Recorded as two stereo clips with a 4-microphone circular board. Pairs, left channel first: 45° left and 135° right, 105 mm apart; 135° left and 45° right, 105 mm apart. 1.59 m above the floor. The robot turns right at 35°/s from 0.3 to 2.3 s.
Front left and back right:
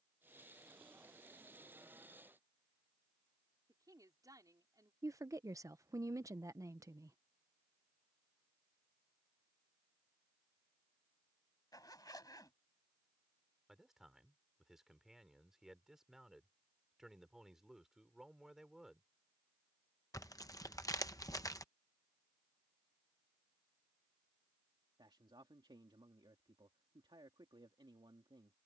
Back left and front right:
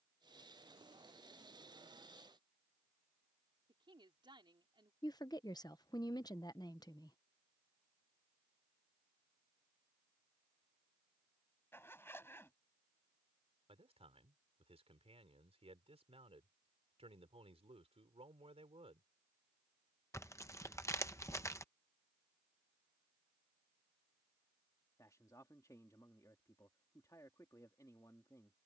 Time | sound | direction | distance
3.7 | a woman speaking | 80° right | ?
5.0 | a woman speaking | 175° left | ?
11.7 | a zipper | 75° left | ?
13.7 | a man speaking | 50° right | ?
20.1 | tearing paper | 85° left | ?
25.0 | a man speaking | 170° right | ?